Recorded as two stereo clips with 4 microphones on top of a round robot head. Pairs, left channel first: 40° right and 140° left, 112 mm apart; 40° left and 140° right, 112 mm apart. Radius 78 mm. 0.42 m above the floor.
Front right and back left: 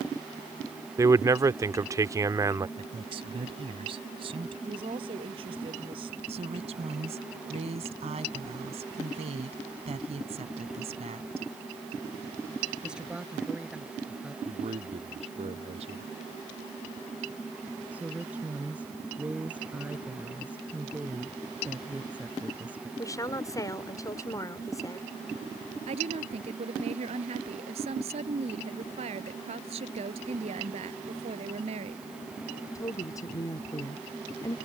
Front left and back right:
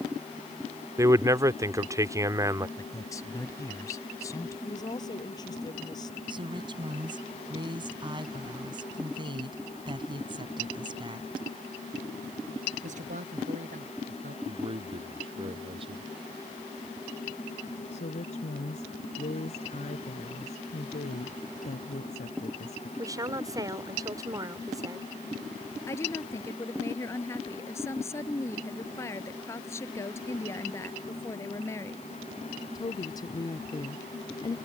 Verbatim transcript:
They would never think of taking a man like that makes good ears. He was also interested in this. Sir Richmond's raised eyebrows conveyed that he accepted this fact. Mister Barton buried out. The grave diggers, go ahead, Nancy. Sir Richmond's raised eyebrows conveyed that he accepted this fact. We shall not sail until tomorrow, he said. I do not think it would have made her unhappy if some sudden need had required that Crofts should go to India and back before they were married. Toby took me up there, and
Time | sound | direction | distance
1.0 | a man speaking | straight behind | ?
2.8 | a man speaking | 100° left | ?
4.6 | a woman speaking | 95° left | ?
6.3 | a woman speaking | 170° left | ?
12.8 | a man speaking | 135° right | ?
14.4 | a man speaking | 175° left | ?
17.9 | a woman speaking | 65° left | ?
23.0 | a woman speaking | 90° right | ?
25.9 | a woman speaking | 105° left | ?
32.8 | a woman speaking | 5° left | ?